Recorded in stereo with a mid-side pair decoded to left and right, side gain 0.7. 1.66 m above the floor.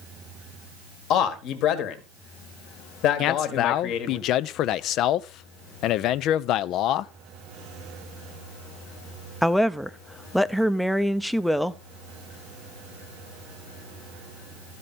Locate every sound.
1.1 s a man speaking: 55° left, 1.5 m
3.2 s a man speaking: 55° left, 0.5 m
9.4 s a woman speaking: 5° left, 0.6 m